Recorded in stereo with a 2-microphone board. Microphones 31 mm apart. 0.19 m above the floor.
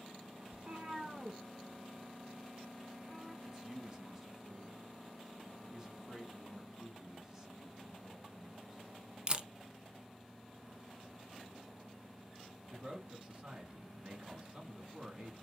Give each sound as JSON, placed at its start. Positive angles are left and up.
{"t": 0.5, "sound": "a cat meowing", "side_deg": -40, "distance_m": 0.5}
{"t": 3.4, "sound": "a man speaking", "side_deg": -15, "distance_m": 1.2}
{"t": 9.3, "sound": "a camera shutter", "side_deg": -30, "distance_m": 0.7}
{"t": 12.7, "sound": "a man speaking", "side_deg": -25, "distance_m": 1.6}